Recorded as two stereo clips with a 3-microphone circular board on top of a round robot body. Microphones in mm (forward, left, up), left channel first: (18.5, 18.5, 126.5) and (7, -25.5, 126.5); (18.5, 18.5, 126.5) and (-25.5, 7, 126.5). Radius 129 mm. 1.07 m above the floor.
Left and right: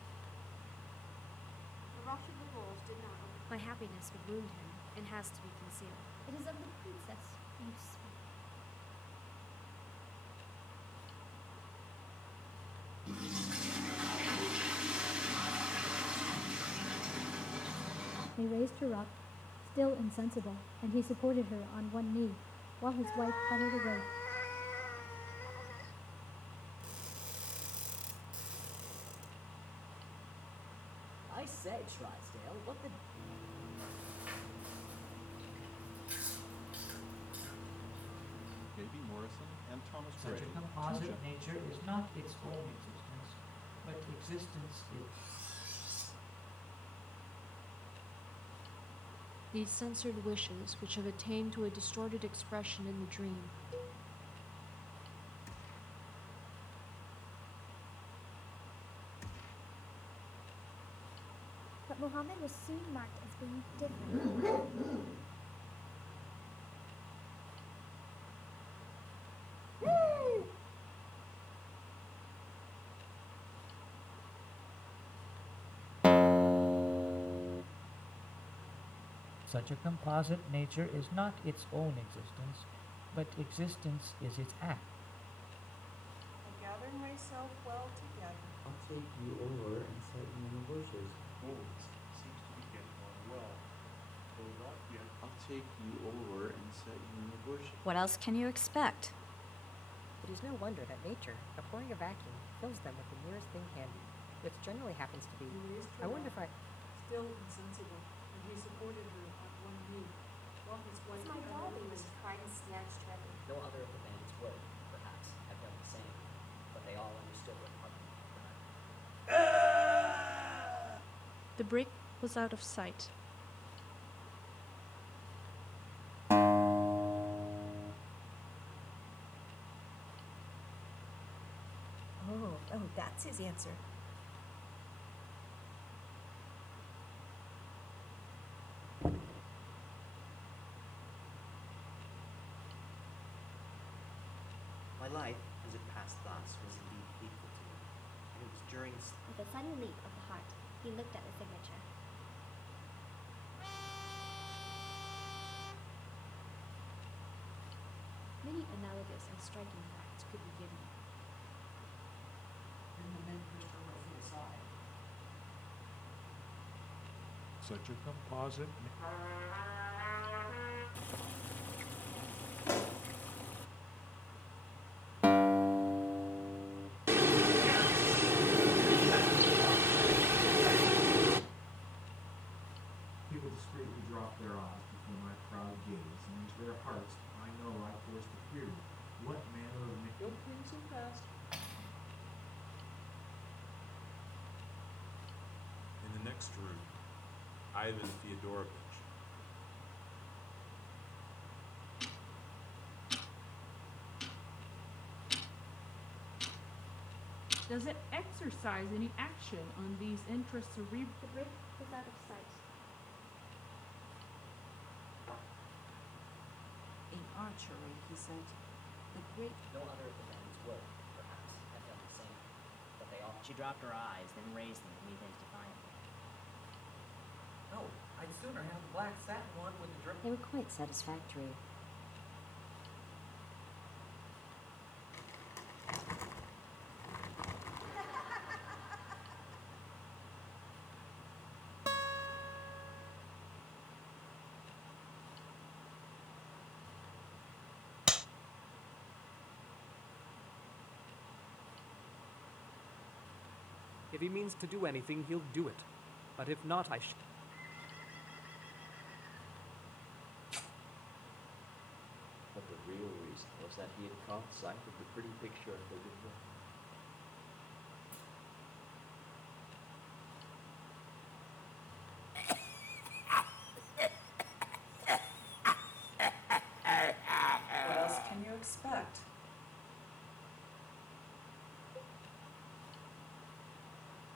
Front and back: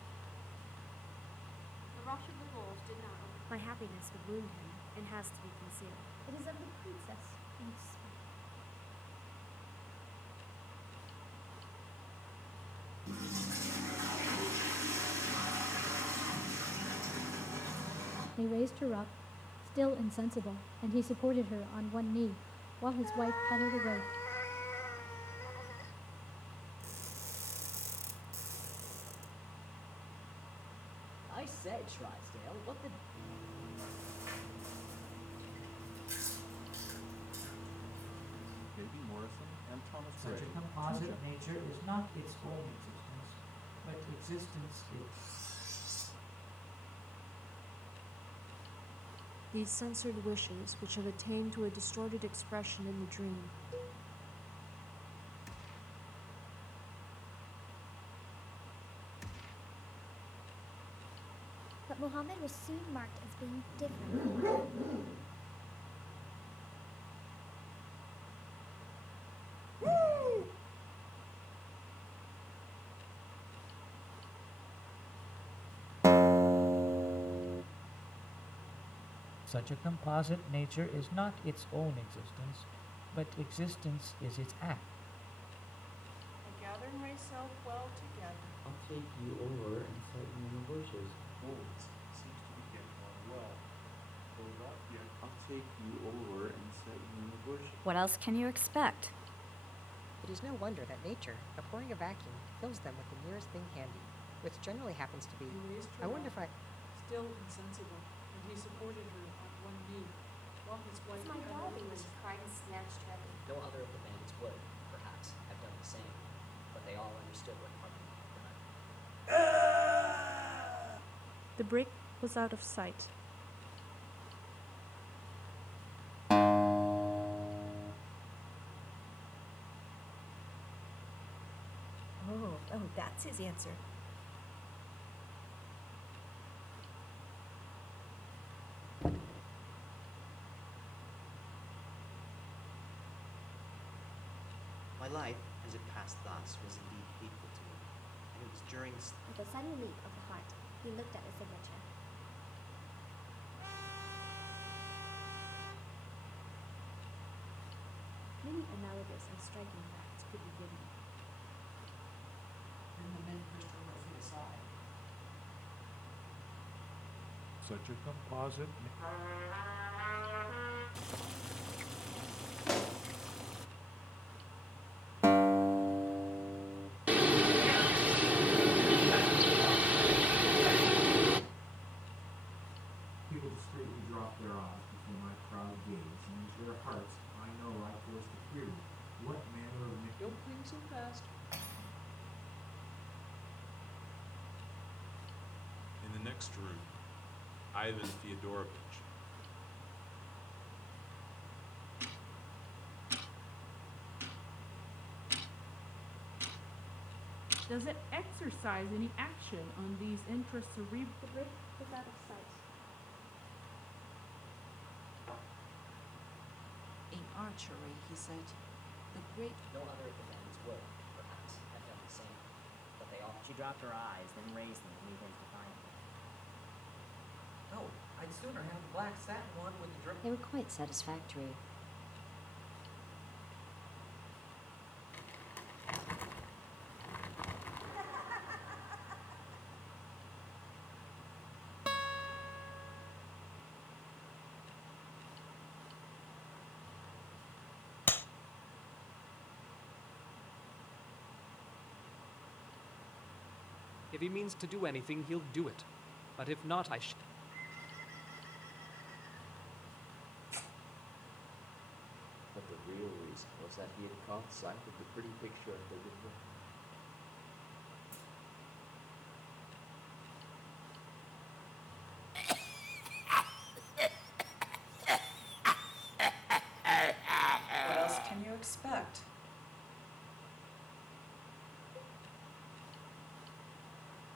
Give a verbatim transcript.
The rush of the wars did not. My happiness would wound him, and has to be concealed. It is of the princess you speak. He raised her up, still insensible, and he supported her on one knee, while his wife paddled away. I say, Trisdale, what the... Baby Morrison and Thomas Gray. Such a composite nature is not its own existence, but existence is. These censored wishes, which have attained to a distorted expression in the dream. But Muhammad was soon marked as being different. Such a composite nature is not its own existence, but existence is its act. I gather myself well together. I'll take you over and set you in the bushes. Wolves seems to be getting on well. Though not yet. I'll take you over and set you in the bushes. What else can you expect? It is no wonder that nature, abhorring a vacuum, fills them with the nearest thing handy, which generally happens to be. I wonder if I... Still insensible, and he supported her on one knee, while his wife... My darling was cried and snatched at him. No other of the bandits would, perhaps, have done the same, but they all understood what Martin had done. The brick was out of sight. Oh, oh, that's his answer. My life, as it passed thus, was indeed hateful to me, and it was during... With a sudden leap of the heart, he looked at the signature. Many analogous and striking facts could be given. Then the men pushed her over the side. Such a composite... Their eyes before my proud gaze, and into their hearts I know I forced the query, what manner of Nick... Don't cling so fast. In the next room, Ivan Fyodorovich. Does it exercise any action on these intracerebral... The brick was out of sight. Archery, he said. The great... No other of the bandits would, perhaps, have done the same. But they all... She dropped her eyes, then raised them to meet his defiantly. No, I'd sooner have the black satin one with the drip... They were quite satisfactory. If he means to do anything, he'll do it. But if not, I sh... But the real reason was that he had caught sight of the pretty picture of the window. What else can you expect?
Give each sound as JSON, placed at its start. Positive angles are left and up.
{"t": 2.0, "sound": "a woman speaking", "azimuth_deg": 70, "distance_m": 3.0}
{"t": 3.5, "sound": "a woman speaking", "azimuth_deg": 160, "distance_m": 1.1}
{"t": 6.3, "sound": "a woman speaking", "azimuth_deg": 170, "distance_m": 2.0}
{"t": 13.1, "sound": "a toilet flushing", "azimuth_deg": -175, "distance_m": 6.0}
{"t": 18.4, "sound": "a woman speaking", "azimuth_deg": 105, "distance_m": 1.0}
{"t": 23.0, "sound": "a cat meowing", "azimuth_deg": 50, "distance_m": 1.0}
{"t": 26.8, "sound": "crushing", "azimuth_deg": -170, "distance_m": 4.0}
{"t": 31.3, "sound": "a man speaking", "azimuth_deg": -110, "distance_m": 1.6}
{"t": 33.1, "sound": "chewing", "azimuth_deg": -160, "distance_m": 7.0}
{"t": 38.8, "sound": "a man speaking", "azimuth_deg": 180, "distance_m": 2.0}
{"t": 40.2, "sound": "a man speaking", "azimuth_deg": -170, "distance_m": 8.0}
{"t": 45.1, "sound": "cutlery clinking", "azimuth_deg": -160, "distance_m": 7.5}
{"t": 49.5, "sound": "a woman speaking", "azimuth_deg": -160, "distance_m": 1.3}
{"t": 53.7, "sound": "a cowbell", "azimuth_deg": -165, "distance_m": 0.8}
{"t": 55.5, "sound": "a gunshot", "azimuth_deg": 105, "distance_m": 1.0}
{"t": 61.9, "sound": "a woman speaking", "azimuth_deg": 95, "distance_m": 1.4}
{"t": 63.7, "sound": "a dog barking", "azimuth_deg": 160, "distance_m": 6.5}
{"t": 69.8, "sound": "a shout", "azimuth_deg": -160, "distance_m": 1.8}
{"t": 76.0, "sound": "a guitar", "azimuth_deg": -170, "distance_m": 0.5}
{"t": 79.5, "sound": "a man speaking", "azimuth_deg": -70, "distance_m": 1.1}
{"t": 86.4, "sound": "a woman speaking", "azimuth_deg": -110, "distance_m": 3.5}
{"t": 88.7, "sound": "a man speaking", "azimuth_deg": 70, "distance_m": 5.5}
{"t": 91.4, "sound": "a man speaking", "azimuth_deg": -165, "distance_m": 5.5}
{"t": 95.2, "sound": "a man speaking", "azimuth_deg": 160, "distance_m": 4.0}
{"t": 97.8, "sound": "a woman speaking", "azimuth_deg": 145, "distance_m": 0.8}
{"t": 100.2, "sound": "a man speaking", "azimuth_deg": 115, "distance_m": 0.9}
{"t": 105.5, "sound": "a woman speaking", "azimuth_deg": 100, "distance_m": 5.0}
{"t": 111.2, "sound": "a woman speaking", "azimuth_deg": -130, "distance_m": 6.5}
{"t": 113.5, "sound": "a man speaking", "azimuth_deg": 115, "distance_m": 4.0}
{"t": 119.3, "sound": "a shout", "azimuth_deg": -170, "distance_m": 6.0}
{"t": 121.6, "sound": "a woman speaking", "azimuth_deg": 160, "distance_m": 0.6}
{"t": 126.3, "sound": "a guitar", "azimuth_deg": -95, "distance_m": 2.0}
{"t": 132.2, "sound": "a woman speaking", "azimuth_deg": 65, "distance_m": 1.6}
{"t": 139.0, "sound": "knocking", "azimuth_deg": -80, "distance_m": 0.6}
{"t": 145.0, "sound": "a man speaking", "azimuth_deg": 120, "distance_m": 3.0}
{"t": 149.3, "sound": "a woman speaking", "azimuth_deg": -160, "distance_m": 2.5}
{"t": 153.6, "sound": "a trumpet", "azimuth_deg": 165, "distance_m": 1.2}
{"t": 158.4, "sound": "a woman speaking", "azimuth_deg": 165, "distance_m": 2.5}
{"t": 163.0, "sound": "a woman speaking", "azimuth_deg": 130, "distance_m": 7.5}
{"t": 167.6, "sound": "a man speaking", "azimuth_deg": 140, "distance_m": 1.6}
{"t": 169.0, "sound": "a trumpet", "azimuth_deg": 120, "distance_m": 9.0}
{"t": 170.9, "sound": "boiling", "azimuth_deg": 115, "distance_m": 1.5}
{"t": 172.7, "sound": "a pop", "azimuth_deg": 95, "distance_m": 2.0}
{"t": 175.2, "sound": "a guitar", "azimuth_deg": -155, "distance_m": 2.0}
{"t": 177.1, "sound": "a bird", "azimuth_deg": -110, "distance_m": 1.5}
{"t": 183.3, "sound": "a man speaking", "azimuth_deg": 145, "distance_m": 9.5}
{"t": 190.2, "sound": "a woman speaking", "azimuth_deg": 100, "distance_m": 3.5}
{"t": 191.5, "sound": "cutlery clinking", "azimuth_deg": -175, "distance_m": 3.5}
{"t": 196.0, "sound": "a man speaking", "azimuth_deg": 90, "distance_m": 2.5}
{"t": 198.0, "sound": "a snare drum", "azimuth_deg": 105, "distance_m": 3.0}
{"t": 202.0, "sound": "ticking", "azimuth_deg": 155, "distance_m": 3.5}
{"t": 207.7, "sound": "a woman speaking", "azimuth_deg": 140, "distance_m": 2.0}
{"t": 211.2, "sound": "a woman speaking", "azimuth_deg": 170, "distance_m": 3.0}
{"t": 215.3, "sound": "a thud", "azimuth_deg": 100, "distance_m": 9.0}
{"t": 217.1, "sound": "a woman speaking", "azimuth_deg": 105, "distance_m": 1.5}
{"t": 219.7, "sound": "a man speaking", "azimuth_deg": -150, "distance_m": 7.0}
{"t": 223.4, "sound": "a man speaking", "azimuth_deg": 155, "distance_m": 2.5}
{"t": 227.7, "sound": "a man speaking", "azimuth_deg": -145, "distance_m": 7.5}
{"t": 230.2, "sound": "a woman speaking", "azimuth_deg": 115, "distance_m": 1.9}
{"t": 235.1, "sound": "crumpling", "azimuth_deg": 70, "distance_m": 3.0}
{"t": 237.7, "sound": "laughter", "azimuth_deg": 160, "distance_m": 4.0}
{"t": 241.9, "sound": "a guitar", "azimuth_deg": -95, "distance_m": 0.7}
{"t": 248.1, "sound": "a clap", "azimuth_deg": -30, "distance_m": 0.6}
{"t": 254.1, "sound": "a man speaking", "azimuth_deg": -65, "distance_m": 0.6}
{"t": 257.2, "sound": "a bird", "azimuth_deg": -160, "distance_m": 9.5}
{"t": 260.5, "sound": "tearing paper", "azimuth_deg": 180, "distance_m": 3.5}
{"t": 262.5, "sound": "a man speaking", "azimuth_deg": -155, "distance_m": 3.0}
{"t": 268.1, "sound": "a clunk", "azimuth_deg": -160, "distance_m": 4.0}
{"t": 272.4, "sound": "a cough", "azimuth_deg": 105, "distance_m": 0.6}
{"t": 277.8, "sound": "a woman speaking", "azimuth_deg": 100, "distance_m": 5.5}
{"t": 281.9, "sound": "a cowbell", "azimuth_deg": 145, "distance_m": 1.2}